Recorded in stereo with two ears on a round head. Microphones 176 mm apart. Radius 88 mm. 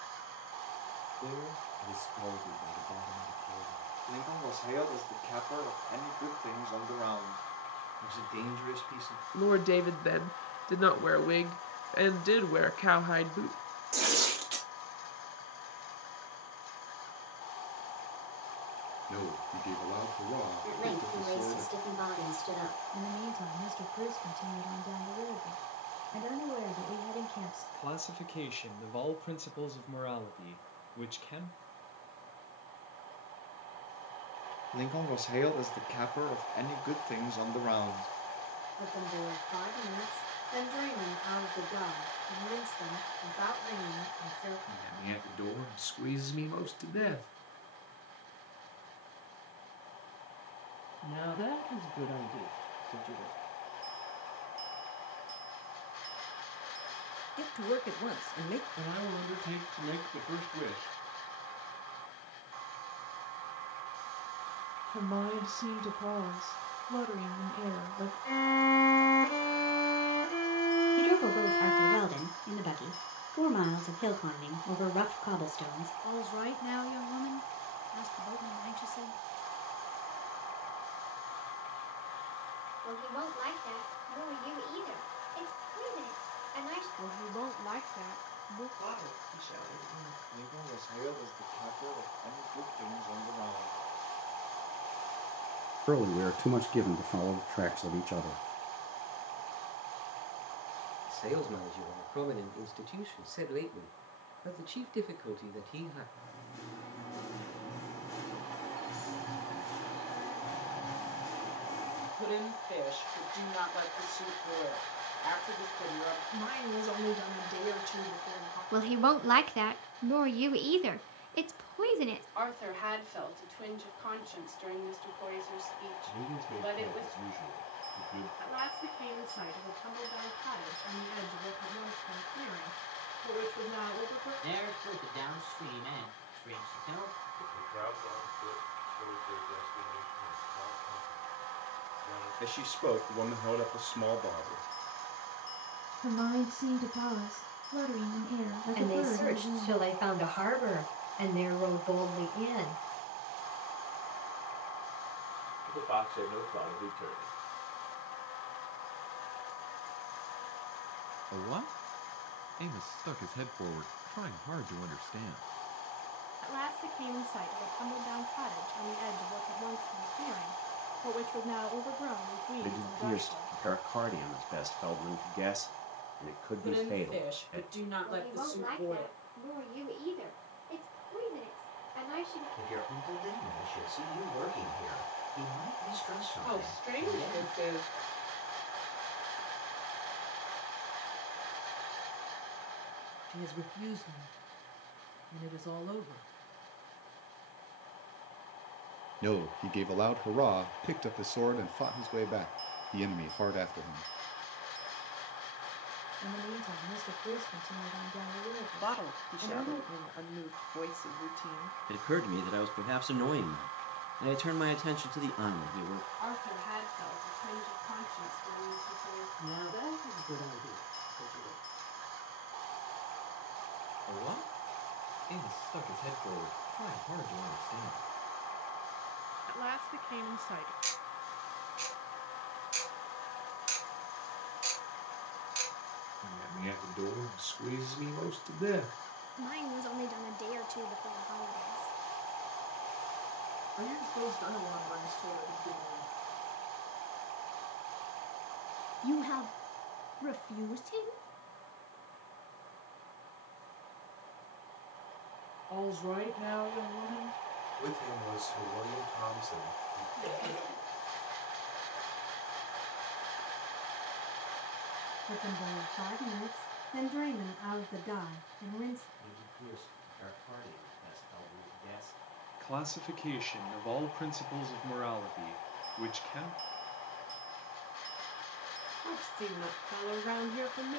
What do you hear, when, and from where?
1.2 s a man speaking: 15° right (ahead or behind), 1.5 m
4.1 s a man speaking: 40° right (ahead or behind), 2.5 m
8.0 s a man speaking: 55° right (ahead or behind), 1.8 m
9.3 s a woman speaking: 75° left (ahead or behind), 0.6 m
13.9 s tearing paper: 50° right (ahead or behind), 2.5 m
19.1 s a man speaking: 45° left (ahead or behind), 1.0 m
20.6 s a woman speaking: 50° right (ahead or behind), 3.5 m
22.9 s a woman speaking: 25° right (ahead or behind), 2 m
27.7 s a man speaking: 30° left (ahead or behind), 0.9 m
34.7 s a man speaking: 45° left (ahead or behind), 0.9 m
38.8 s a woman speaking: 45° right (ahead or behind), 4 m
44.7 s a man speaking: 70° left (ahead or behind), 1.2 m
51.0 s a woman speaking: 45° left (ahead or behind), 1.0 m
57.4 s a woman speaking: 45° left (ahead or behind), 0.7 m
58.8 s a man speaking: 55° right (ahead or behind), 2.0 m
64.9 s a woman speaking: 15° right (ahead or behind), 1.8 m
68.2 s a violin: 20° left (ahead or behind), 0.9 m
71.0 s a woman speaking: 30° left (ahead or behind), 1.1 m
76.0 s a woman speaking: 65° left (ahead or behind), 0.8 m
82.8 s a woman speaking: 25° right (ahead or behind), 3.5 m
87.0 s a woman speaking: centre (ahead or behind), 1.1 m
88.8 s a woman speaking: 50° right (ahead or behind), 4.5 m
90.3 s a man speaking: 40° right (ahead or behind), 2.5 m
95.9 s a man speaking: 10° right (ahead or behind), 0.6 m
101.1 s a man speaking: 65° right (ahead or behind), 1.5 m
106.1 s singing: 15° left (ahead or behind), 1.3 m
112.2 s a woman speaking: 60° right (ahead or behind), 5 m
116.3 s a woman speaking: 70° right (ahead or behind), 2 m
118.7 s a woman speaking: 70° right (ahead or behind), 0.7 m
122.3 s a woman speaking: 25° right (ahead or behind), 4 m
126.1 s a man speaking: 70° right (ahead or behind), 5 m
128.4 s a woman speaking: 55° right (ahead or behind), 5 m
134.4 s a man speaking: 55° right (ahead or behind), 3 m
137.5 s a man speaking: 45° right (ahead or behind), 5 m
142.4 s a man speaking: 70° right (ahead or behind), 2 m
146.0 s a woman speaking: 55° right (ahead or behind), 1.3 m
148.8 s a woman speaking: 45° right (ahead or behind), 6 m
155.7 s a man speaking: 40° right (ahead or behind), 6 m
161.3 s a man speaking: 75° right (ahead or behind), 0.5 m
166.4 s a woman speaking: 10° right (ahead or behind), 1.5 m
172.6 s a man speaking: 20° right (ahead or behind), 1.0 m
176.6 s a woman speaking: 70° right (ahead or behind), 3.5 m
178.0 s a woman speaking: 50° right (ahead or behind), 4.5 m
182.6 s a man speaking: 30° right (ahead or behind), 5 m
186.4 s a woman speaking: 45° right (ahead or behind), 4.5 m
193.3 s a woman speaking: 50° right (ahead or behind), 1.2 m
199.2 s a man speaking: 35° right (ahead or behind), 0.7 m
206.2 s a woman speaking: 20° right (ahead or behind), 2.5 m
208.8 s a woman speaking: 10° left (ahead or behind), 1.2 m
211.9 s a man speaking: 55° right (ahead or behind), 1.0 m
216.2 s a woman speaking: 25° right (ahead or behind), 5.5 m
219.4 s a woman speaking: 20° right (ahead or behind), 5 m
224.1 s a man speaking: 40° left (ahead or behind), 1.3 m
229.5 s a woman speaking: 50° right (ahead or behind), 0.6 m
230.8 s ticking: 80° right, 2.5 m
236.2 s a man speaking: 35° right (ahead or behind), 2.5 m
239.4 s a woman speaking: 40° right (ahead or behind), 0.8 m
243.8 s a woman speaking: 75° right (ahead or behind), 2.0 m
249.0 s a woman speaking: 50° left (ahead or behind), 1.1 m
255.7 s a woman speaking: 20° right (ahead or behind), 2.5 m
257.8 s a man speaking: 40° right (ahead or behind), 6.5 m
260.2 s a splash: 35° right (ahead or behind), 2.5 m
265.3 s a woman speaking: centre (ahead or behind), 2 m
269.2 s a man speaking: 45° right (ahead or behind), 3.5 m
272.6 s a man speaking: 5° left (ahead or behind), 1.2 m
279.0 s a woman speaking: 40° right (ahead or behind), 2.5 m